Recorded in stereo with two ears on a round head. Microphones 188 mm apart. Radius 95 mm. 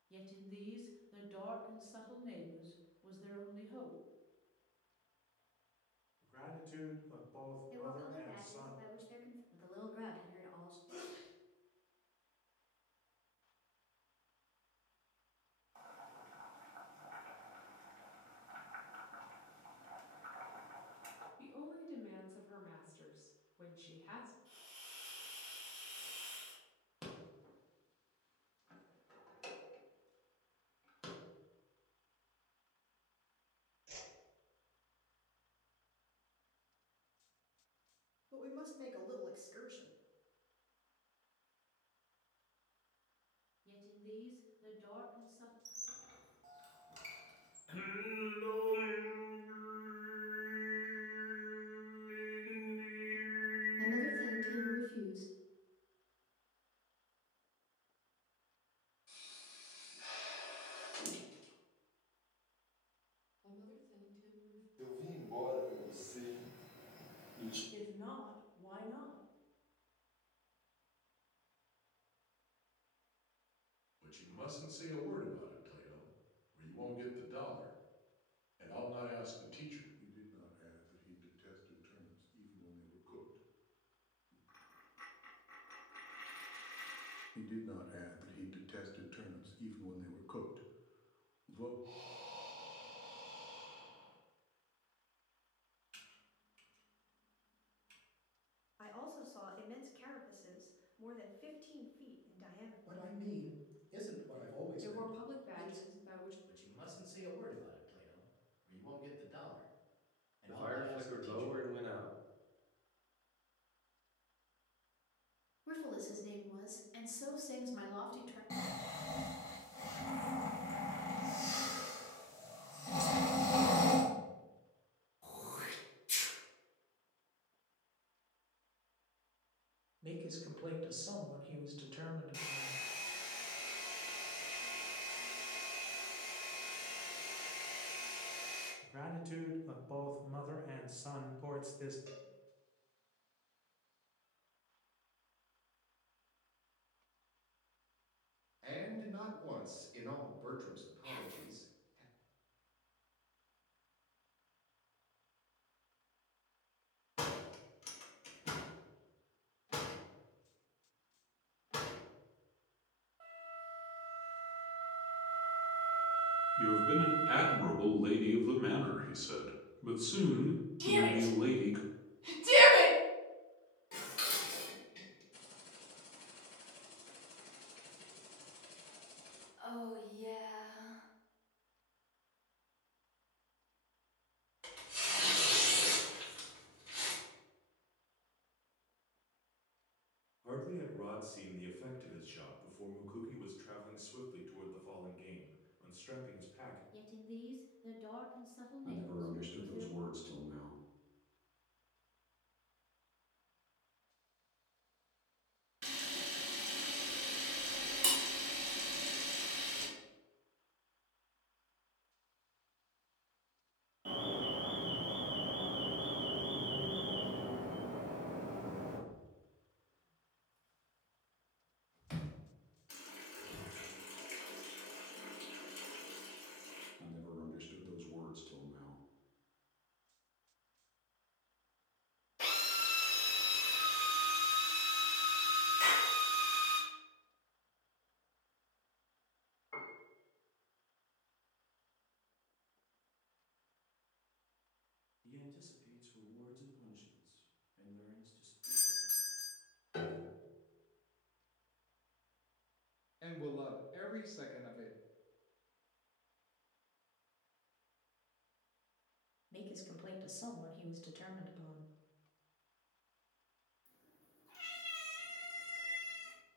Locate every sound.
0.1 s a woman speaking: 5° right (ahead or behind), 0.6 m
6.2 s a man speaking: 5° left (ahead or behind), 0.8 m
7.7 s a woman speaking: 45° left (ahead or behind), 1.2 m
9.5 s a woman speaking: 5° left (ahead or behind), 0.6 m
10.9 s a sneeze: 40° left (ahead or behind), 1.5 m
15.8 s boiling: 40° right (ahead or behind), 0.8 m
21.4 s a woman speaking: 15° left (ahead or behind), 0.8 m
24.4 s a hiss: 40° left (ahead or behind), 1.4 m
27.0 s a rattle: centre (ahead or behind), 0.7 m
33.9 s a whoosh: 50° right (ahead or behind), 0.8 m
38.3 s a woman speaking: 20° right (ahead or behind), 0.5 m
43.6 s a woman speaking: 5° right (ahead or behind), 1.0 m
45.6 s a squeak: 35° right (ahead or behind), 0.9 m
47.7 s singing: 30° left (ahead or behind), 0.7 m
53.8 s a woman speaking: 60° left (ahead or behind), 0.7 m
59.1 s a pop: 45° left (ahead or behind), 1.3 m
61.0 s a pop: 70° right (ahead or behind), 0.6 m
63.4 s a woman speaking: 35° left (ahead or behind), 1.2 m
64.8 s a man speaking: 15° right (ahead or behind), 1.3 m
67.7 s a woman speaking: 25° left (ahead or behind), 1.0 m
74.0 s a man speaking: 35° left (ahead or behind), 1.2 m
80.0 s a man speaking: 15° left (ahead or behind), 1.0 m
84.5 s a dropped coin: 15° left (ahead or behind), 0.7 m
87.3 s a man speaking: 20° left (ahead or behind), 0.5 m
91.8 s breathing: 45° right (ahead or behind), 0.8 m
95.9 s typing on a keyboard: 40° right (ahead or behind), 0.9 m
98.8 s a woman speaking: 5° left (ahead or behind), 0.5 m
102.9 s a man speaking: 25° right (ahead or behind), 1.0 m
104.8 s a woman speaking: 45° left (ahead or behind), 0.7 m
106.5 s a man speaking: 15° left (ahead or behind), 1.2 m
110.5 s a man speaking: 30° right (ahead or behind), 0.5 m
115.7 s a woman speaking: 55° left (ahead or behind), 0.8 m
118.5 s snoring: 15° left (ahead or behind), 0.5 m
125.2 s throat clearing: 35° left (ahead or behind), 1.4 m
130.0 s a woman speaking: 25° right (ahead or behind), 0.7 m
132.3 s a hair dryer: 20° left (ahead or behind), 0.7 m
138.8 s a man speaking: 5° right (ahead or behind), 0.5 m
142.1 s a cowbell: 15° right (ahead or behind), 0.6 m
148.6 s a man speaking: 25° right (ahead or behind), 0.8 m
151.0 s whispering: 25° right (ahead or behind), 1.0 m
157.2 s a door slam: 30° left (ahead or behind), 0.5 m
163.2 s a flute: 25° right (ahead or behind), 0.5 m
166.6 s a man speaking: centre (ahead or behind), 0.6 m
170.8 s a shout: 25° right (ahead or behind), 0.8 m
173.9 s dishes clattering: 40° left (ahead or behind), 1.0 m
175.3 s typing on a keyboard: 40° left (ahead or behind), 1.3 m
179.6 s a woman speaking: 15° left (ahead or behind), 1.3 m
184.6 s tearing paper: 10° right (ahead or behind), 1.2 m
190.4 s a man speaking: 10° left (ahead or behind), 0.9 m
196.9 s a woman speaking: 20° left (ahead or behind), 0.6 m
198.8 s a man speaking: 15° right (ahead or behind), 0.6 m
205.8 s a camera shutter: 35° right (ahead or behind), 1.0 m
214.1 s an alarm: 35° right (ahead or behind), 0.6 m
219.1 s a thud: centre (ahead or behind), 1.0 m
222.9 s a running tap: 35° left (ahead or behind), 1.1 m
227.0 s a man speaking: 25° right (ahead or behind), 0.5 m
232.4 s a drill: 40° left (ahead or behind), 1.2 m
235.8 s a clap: 45° left (ahead or behind), 1.4 m
239.7 s a piano: 15° left (ahead or behind), 0.7 m
245.2 s a man speaking: 45° left (ahead or behind), 0.6 m
248.6 s a doorbell: 20° left (ahead or behind), 0.9 m
249.9 s a piano: 50° left (ahead or behind), 0.5 m
253.2 s a woman speaking: 20° left (ahead or behind), 0.5 m
259.5 s a woman speaking: 35° left (ahead or behind), 0.6 m
263.9 s a cat meowing: 15° left (ahead or behind), 0.8 m